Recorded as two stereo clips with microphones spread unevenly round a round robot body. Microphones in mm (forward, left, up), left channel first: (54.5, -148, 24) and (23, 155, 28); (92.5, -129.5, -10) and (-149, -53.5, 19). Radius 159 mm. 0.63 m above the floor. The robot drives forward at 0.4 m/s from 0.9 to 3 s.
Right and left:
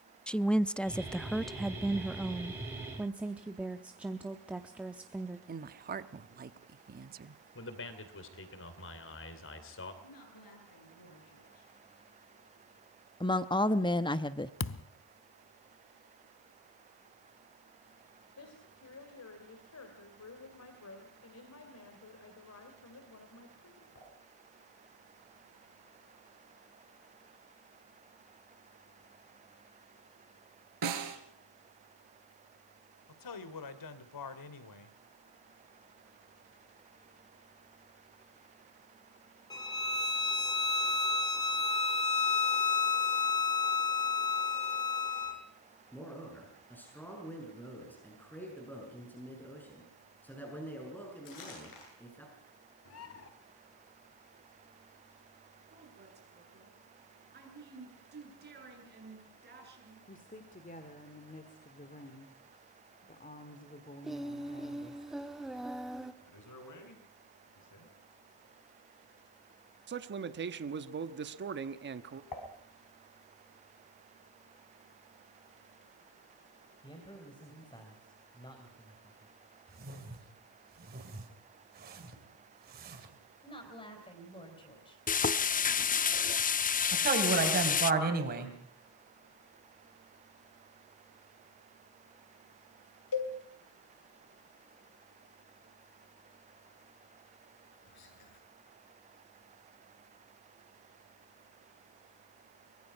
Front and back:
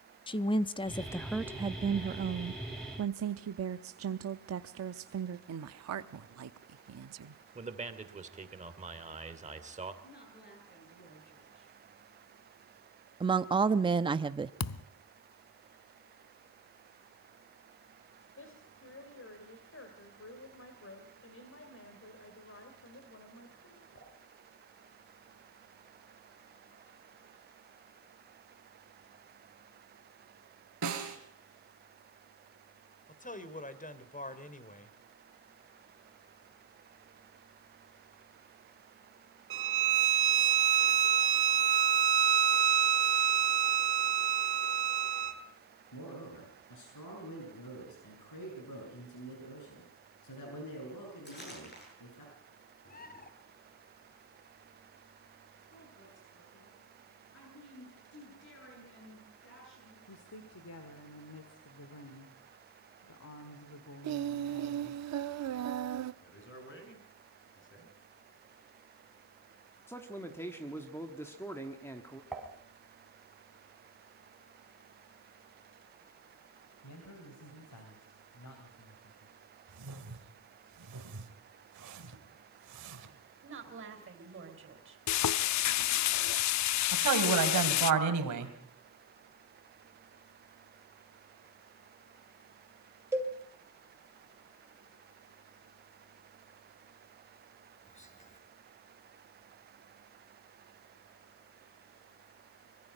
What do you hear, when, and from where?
0.3 s a woman speaking: 5° right, 0.5 m; by 5.4 s straight behind, 0.8 m
5.5 s a woman speaking: 155° left, 0.9 m
7.5 s a man speaking: 135° right, 2.5 m
10.0 s a woman speaking: 70° right, 9.5 m
13.2 s a woman speaking: 135° right, 0.6 m
14.6 s a thud: 35° right, 0.7 m
18.4 s a woman speaking: 45° right, 3 m
23.9 s dishes clattering: 45° right, 5.5 m
30.8 s a snare drum: 130° left, 3 m
33.1 s a man speaking: 75° right, 2 m
39.5 s a violin: 160° right, 1.9 m
45.9 s a man speaking: straight ahead, 6.5 m
51.2 s crumpling: 65° right, 10 m
52.9 s a bird: 60° right, 1.9 m
55.7 s a woman speaking: 40° left, 8.5 m
60.1 s a woman speaking: 20° right, 1.7 m
64.0 s singing: 175° right, 0.6 m
66.2 s a man speaking: 60° right, 6.5 m
69.9 s a man speaking: 55° left, 1.1 m
72.3 s dishes clattering: 110° right, 3 m
76.8 s a man speaking: 10° right, 3 m
79.7 s a whoosh: 155° left, 3 m
83.4 s a woman speaking: 160° right, 4 m
85.1 s frying: 20° right, 0.6 m
86.9 s a man speaking: 160° left, 3.5 m
93.1 s a cowbell: 115° right, 3 m
97.8 s whispering: 80° right, 8.5 m